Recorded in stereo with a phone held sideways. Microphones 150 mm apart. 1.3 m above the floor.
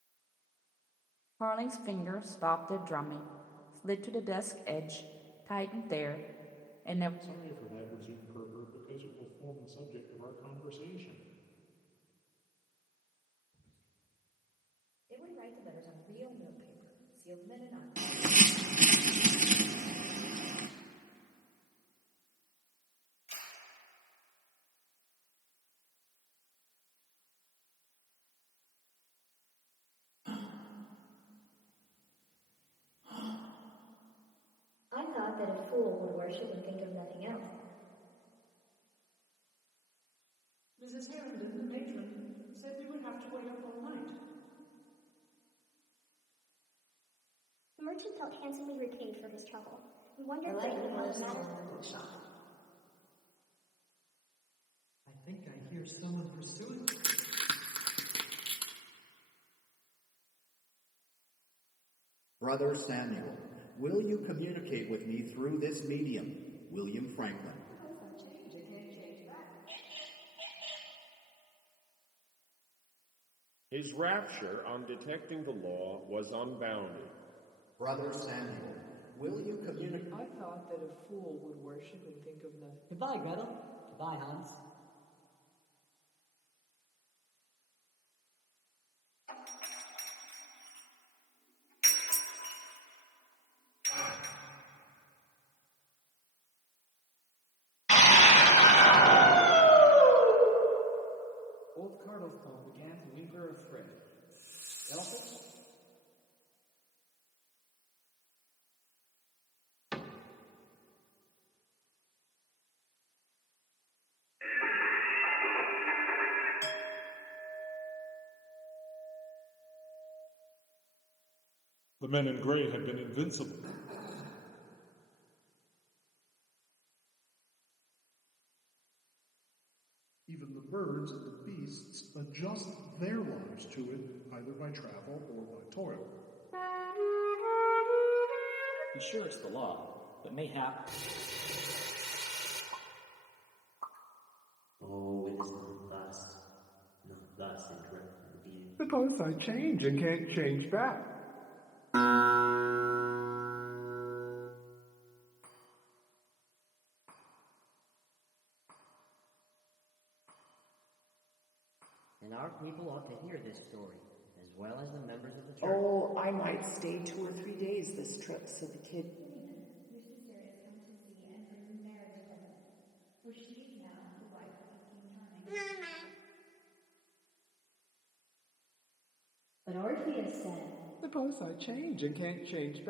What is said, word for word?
Harley's fingers stopped the drumming, slid to the desk edge, tightened there, and never. Sorry for that, resumed Herbert, because it will form the subject of our conversation. They would write the letters on real notepaper, sealed them in an envelope. I thought that a fool would worship and think of nothing else. Missus Harrington, the matron, said we would have to wait up all night. The merchant felt handsomely repaid for his trouble, and wondered greatly how the matter would shop. I think I hear someone pursuing me. Brother Samuel, will you communicate with me through this medium? William Franklin. His rapture on detecting the law was unbounded. Brother Samuel, will you communicate? I thought that a fool would worship and think of nothing. Goodbye, Gretel. Goodbye, Hans. The men in gray had been invincible. Even the birds and the beasts adjust their lives to it, either by travel or by toil. Be sure it's the law, but mayhap. Oh, it is not thus, not thus incorrect indeed. Suppose I change and can't change back. And our people ought to hear this story, as well as the members of the church. Oh, I might stay two or three days this trip, said the kid. For she is now the wife of King Charming. But Orpheus said, suppose I change and can't change back.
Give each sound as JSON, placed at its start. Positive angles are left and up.
{"t": 1.4, "sound": "a woman speaking", "side_deg": 15, "distance_m": 0.7}
{"t": 7.2, "sound": "a man speaking", "side_deg": 50, "distance_m": 2.5}
{"t": 13.5, "sound": "whispering", "side_deg": 80, "distance_m": 3.0}
{"t": 15.1, "sound": "a woman speaking", "side_deg": -70, "distance_m": 2.5}
{"t": 18.0, "sound": "a bird", "side_deg": -55, "distance_m": 0.6}
{"t": 23.3, "sound": "a camera shutter", "side_deg": 45, "distance_m": 5.0}
{"t": 30.2, "sound": "a gasp", "side_deg": -70, "distance_m": 3.0}
{"t": 34.9, "sound": "a woman speaking", "side_deg": -85, "distance_m": 4.0}
{"t": 40.8, "sound": "a woman speaking", "side_deg": -40, "distance_m": 5.5}
{"t": 47.8, "sound": "a woman speaking", "side_deg": -45, "distance_m": 1.3}
{"t": 50.5, "sound": "a woman speaking", "side_deg": 30, "distance_m": 5.0}
{"t": 55.1, "sound": "a woman speaking", "side_deg": 85, "distance_m": 3.5}
{"t": 56.9, "sound": "a crack", "side_deg": -35, "distance_m": 0.8}
{"t": 62.4, "sound": "a man speaking", "side_deg": 55, "distance_m": 1.0}
{"t": 67.7, "sound": "a woman speaking", "side_deg": 35, "distance_m": 6.0}
{"t": 69.7, "sound": "a squeak", "side_deg": -35, "distance_m": 2.0}
{"t": 73.7, "sound": "a man speaking", "side_deg": -55, "distance_m": 0.6}
{"t": 77.8, "sound": "a man speaking", "side_deg": -60, "distance_m": 2.0}
{"t": 80.1, "sound": "a woman speaking", "side_deg": 0, "distance_m": 1.6}
{"t": 82.9, "sound": "a man speaking", "side_deg": -40, "distance_m": 1.3}
{"t": 89.3, "sound": "a doorbell", "side_deg": 75, "distance_m": 3.0}
{"t": 93.9, "sound": "a gasp", "side_deg": -60, "distance_m": 1.5}
{"t": 97.9, "sound": "a scream", "side_deg": 55, "distance_m": 5.5}
{"t": 101.8, "sound": "a man speaking", "side_deg": 45, "distance_m": 3.0}
{"t": 104.3, "sound": "a hiss", "side_deg": -15, "distance_m": 2.0}
{"t": 109.9, "sound": "a cupboard door", "side_deg": 5, "distance_m": 0.8}
{"t": 114.4, "sound": "singing", "side_deg": 0, "distance_m": 5.0}
{"t": 116.6, "sound": "a clink", "side_deg": 15, "distance_m": 0.7}
{"t": 122.0, "sound": "a man speaking", "side_deg": 40, "distance_m": 0.7}
{"t": 123.6, "sound": "throat clearing", "side_deg": -60, "distance_m": 3.0}
{"t": 130.3, "sound": "a man speaking", "side_deg": 80, "distance_m": 1.2}
{"t": 136.5, "sound": "a flute", "side_deg": 10, "distance_m": 1.0}
{"t": 138.9, "sound": "a man speaking", "side_deg": 45, "distance_m": 0.8}
{"t": 140.9, "sound": "crumpling", "side_deg": -85, "distance_m": 2.0}
{"t": 142.7, "sound": "a pop", "side_deg": -80, "distance_m": 0.7}
{"t": 144.8, "sound": "a man speaking", "side_deg": -85, "distance_m": 2.5}
{"t": 148.8, "sound": "a woman speaking", "side_deg": 10, "distance_m": 0.7}
{"t": 151.9, "sound": "a guitar", "side_deg": -25, "distance_m": 1.1}
{"t": 155.4, "sound": "a chime", "side_deg": -20, "distance_m": 6.0}
{"t": 162.2, "sound": "a man speaking", "side_deg": -75, "distance_m": 0.7}
{"t": 165.6, "sound": "a woman speaking", "side_deg": 55, "distance_m": 1.1}
{"t": 169.2, "sound": "a woman speaking", "side_deg": -75, "distance_m": 4.5}
{"t": 175.5, "sound": "a child speaking", "side_deg": 0, "distance_m": 0.9}
{"t": 179.7, "sound": "a woman speaking", "side_deg": -20, "distance_m": 2.5}
{"t": 181.0, "sound": "a woman speaking", "side_deg": 30, "distance_m": 0.7}